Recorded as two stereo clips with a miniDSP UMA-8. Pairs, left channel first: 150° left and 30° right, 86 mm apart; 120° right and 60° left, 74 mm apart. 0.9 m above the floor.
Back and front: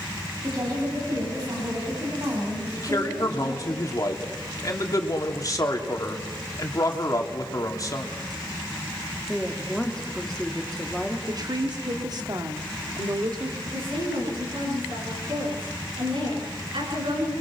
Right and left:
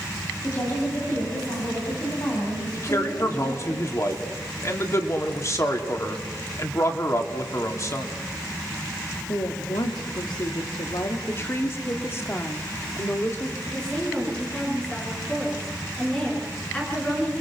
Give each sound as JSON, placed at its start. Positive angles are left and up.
{"t": 0.4, "sound": "a woman speaking", "azimuth_deg": -75, "distance_m": 6.5}
{"t": 2.8, "sound": "a man speaking", "azimuth_deg": -165, "distance_m": 2.5}
{"t": 9.3, "sound": "a woman speaking", "azimuth_deg": -125, "distance_m": 2.0}
{"t": 11.3, "sound": "a woman speaking", "azimuth_deg": -65, "distance_m": 2.0}
{"t": 13.6, "sound": "a woman speaking", "azimuth_deg": -45, "distance_m": 9.5}